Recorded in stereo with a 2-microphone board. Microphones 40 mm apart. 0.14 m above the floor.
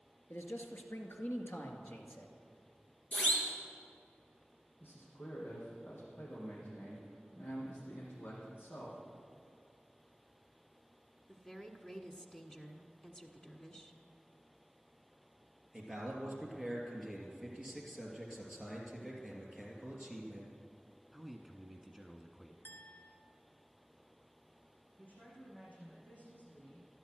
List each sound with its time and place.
0.3 s a man speaking: 60° left (ahead or behind), 2 m
3.1 s a siren: 30° left (ahead or behind), 2.5 m
4.8 s a man speaking: 45° left (ahead or behind), 5 m
11.3 s a woman speaking: 20° left (ahead or behind), 1.2 m
15.7 s a man speaking: 5° right (ahead or behind), 2.5 m
21.1 s a man speaking: 10° right (ahead or behind), 1.1 m
22.6 s a clink: 50° left (ahead or behind), 1.5 m
25.0 s a woman speaking: 30° left (ahead or behind), 7.5 m